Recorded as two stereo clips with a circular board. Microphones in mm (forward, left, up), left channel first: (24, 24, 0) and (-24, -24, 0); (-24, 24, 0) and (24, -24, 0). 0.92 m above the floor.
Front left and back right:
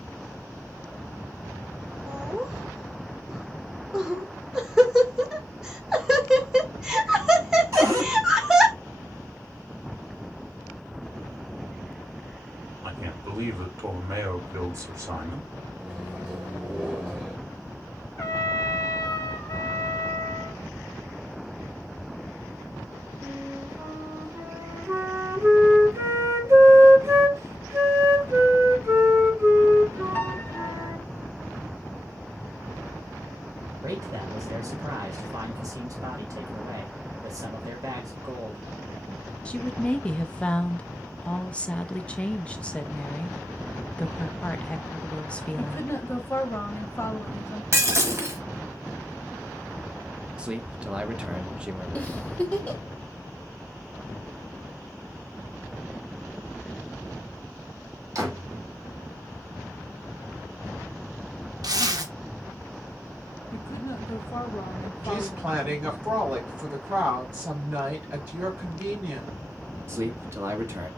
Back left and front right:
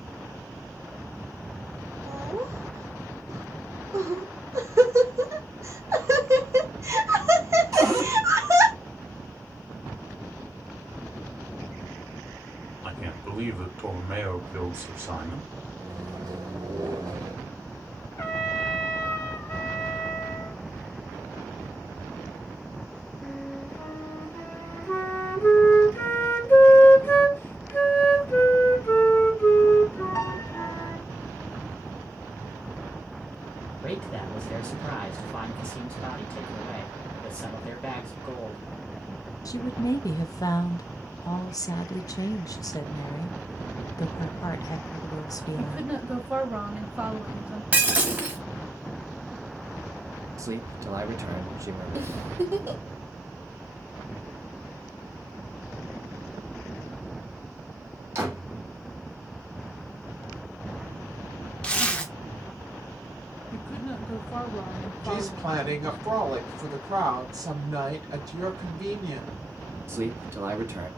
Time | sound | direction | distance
2.1 | laughter | 55° right | 1.1 m
7.7 | a cupboard door | 90° right | 2 m
12.8 | a man speaking | 100° right | 1.5 m
15.8 | a microwave | 65° right | 1.3 m
18.2 | a trumpet | 85° left | 1.5 m
23.2 | a flute | 170° right | 0.9 m
30.1 | a piano | 105° left | 0.5 m
33.8 | a man speaking | 140° right | 1.0 m
39.5 | a woman speaking | 115° left | 0.6 m
45.6 | a woman speaking | 15° left | 0.9 m
47.7 | breaking glass | 105° right | 1.0 m
50.4 | a man speaking | 65° right | 0.6 m
51.9 | a giggle | 15° right | 1.0 m
58.1 | a door slam | 105° right | 2 m
61.6 | a zipper | 150° right | 0.7 m
63.5 | a woman speaking | 65° left | 0.9 m
65.0 | a woman speaking | 80° right | 2.5 m
69.9 | a man speaking | 95° right | 1.2 m